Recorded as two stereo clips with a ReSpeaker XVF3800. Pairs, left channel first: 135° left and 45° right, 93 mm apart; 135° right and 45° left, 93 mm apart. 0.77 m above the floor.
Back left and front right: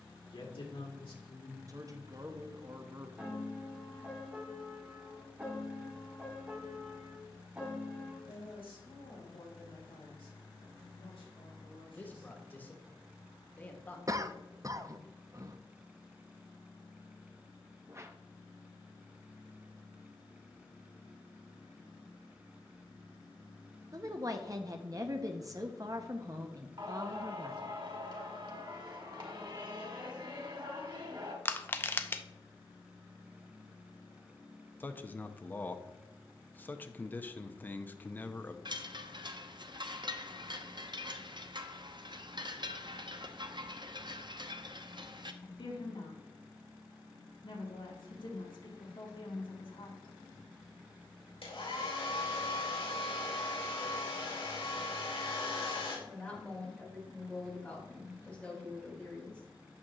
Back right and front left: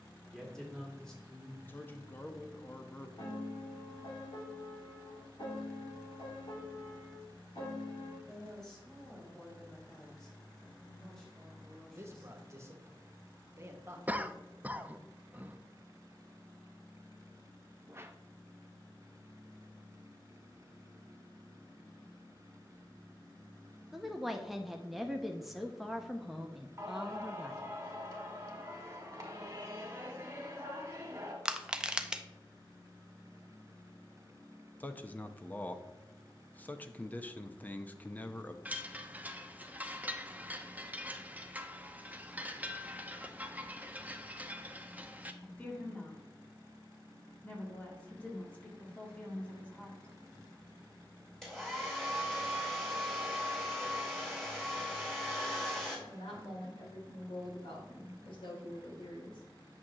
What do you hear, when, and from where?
0.3 s a man speaking: 145° left, 2.5 m
1.7 s a man speaking: 80° right, 0.7 m
3.2 s a piano: 120° right, 2.5 m
8.3 s a woman speaking: 140° left, 3 m
11.9 s a man speaking: 80° left, 1.3 m
14.1 s a cough: 20° right, 0.5 m
17.9 s a whoosh: straight ahead, 0.7 m
23.9 s a woman speaking: 45° right, 0.6 m
26.8 s singing: 10° right, 1.6 m
31.4 s crushing: 115° left, 0.5 m
34.8 s a man speaking: straight behind, 0.6 m
38.6 s a chime: 25° right, 0.6 m
45.4 s a woman speaking: 150° left, 2 m
51.4 s a hair dryer: 135° left, 3 m
56.1 s a woman speaking: 150° right, 3 m